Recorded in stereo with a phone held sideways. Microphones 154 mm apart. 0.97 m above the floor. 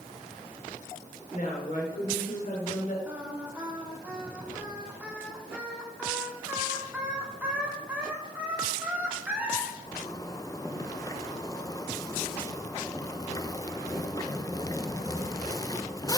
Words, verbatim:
Now, what could you have done that?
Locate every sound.
1.3 s a woman speaking: 55° left (ahead or behind), 2.5 m
3.1 s singing: 10° right (ahead or behind), 2.5 m
9.9 s a zipper: 25° left (ahead or behind), 0.8 m